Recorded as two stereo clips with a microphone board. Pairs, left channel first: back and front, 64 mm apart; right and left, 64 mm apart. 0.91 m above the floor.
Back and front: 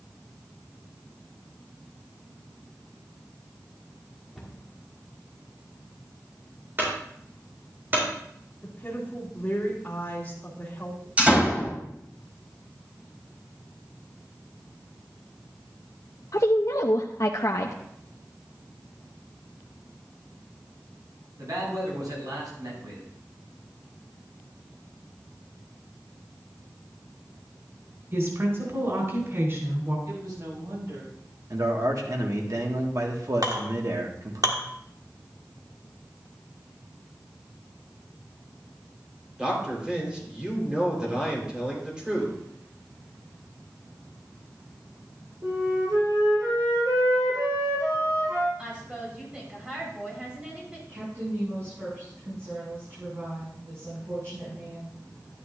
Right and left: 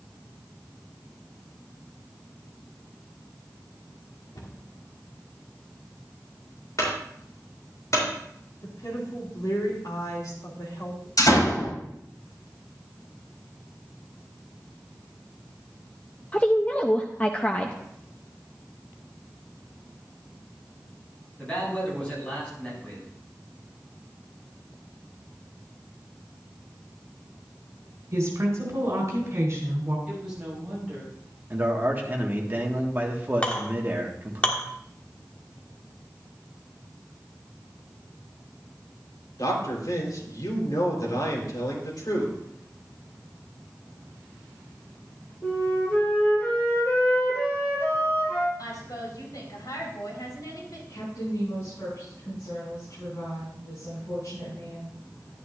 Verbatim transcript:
The pitiful, bleary eyes of the healthy. How do you know? I cried. The bad weather was at last met with. His principal occupation, well, it was no wonder. And our arch enemy dangling by the foot in midair. Doctor Vince, you know that I am telling the truth. I suppose you think a hired boy hasn't anything. Captain Nemo's first concern was to revive this unfortunate man.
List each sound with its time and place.
4.3 s a cupboard door: 90° right, 1.8 m
6.8 s a clunk: 55° right, 4 m
8.6 s a woman speaking: 110° right, 2.5 m
11.2 s a door slam: 65° right, 4 m
16.3 s a woman speaking: 155° right, 0.5 m
21.4 s a man speaking: 15° right, 6 m
28.1 s a woman speaking: 45° left, 4 m
30.1 s a woman speaking: 15° left, 5 m
31.5 s a man speaking: 30° left, 1.6 m
33.4 s a clink: 20° right, 1.5 m
39.4 s a man speaking: 75° right, 3 m
45.4 s a flute: 30° right, 4.5 m
48.6 s a woman speaking: 70° right, 4 m
50.9 s a woman speaking: 45° right, 6.5 m